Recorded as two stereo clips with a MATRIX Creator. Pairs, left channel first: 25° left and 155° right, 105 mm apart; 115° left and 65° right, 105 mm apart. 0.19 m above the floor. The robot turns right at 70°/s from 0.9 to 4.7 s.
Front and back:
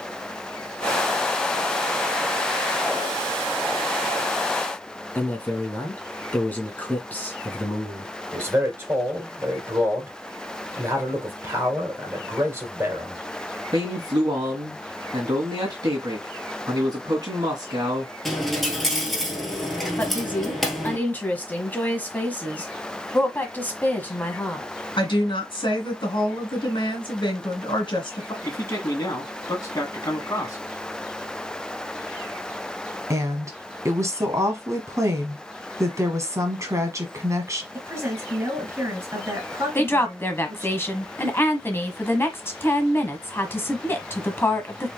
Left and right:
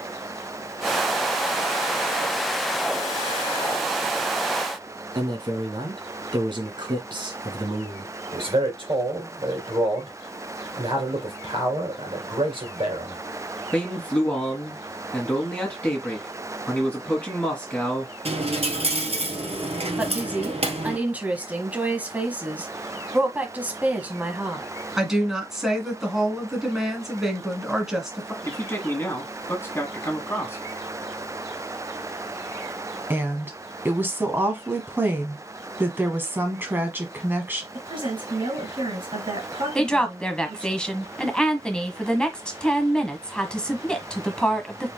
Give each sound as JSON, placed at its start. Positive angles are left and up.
{"t": 5.2, "sound": "a man speaking", "azimuth_deg": -45, "distance_m": 2.0}
{"t": 8.3, "sound": "a man speaking", "azimuth_deg": -95, "distance_m": 3.0}
{"t": 13.7, "sound": "a man speaking", "azimuth_deg": -175, "distance_m": 1.9}
{"t": 18.2, "sound": "a dropped coin", "azimuth_deg": -65, "distance_m": 1.6}
{"t": 20.0, "sound": "a woman speaking", "azimuth_deg": -20, "distance_m": 1.3}
{"t": 25.0, "sound": "a woman speaking", "azimuth_deg": 20, "distance_m": 1.9}
{"t": 28.4, "sound": "a man speaking", "azimuth_deg": 60, "distance_m": 1.6}
{"t": 33.1, "sound": "a woman speaking", "azimuth_deg": -125, "distance_m": 1.4}
{"t": 37.7, "sound": "a woman speaking", "azimuth_deg": -95, "distance_m": 3.0}
{"t": 39.8, "sound": "a woman speaking", "azimuth_deg": 45, "distance_m": 1.1}